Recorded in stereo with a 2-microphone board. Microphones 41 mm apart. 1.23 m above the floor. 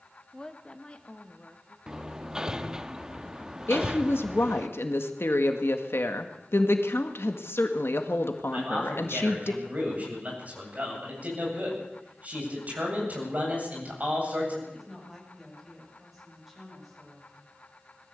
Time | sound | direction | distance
0.3 | a woman speaking | 10° left (ahead or behind) | 1.3 m
1.9 | hammering | 15° right (ahead or behind) | 0.7 m
3.7 | a woman speaking | 75° left (ahead or behind) | 1.7 m
8.5 | a man speaking | 40° right (ahead or behind) | 8.5 m
14.7 | a woman speaking | 5° right (ahead or behind) | 7.5 m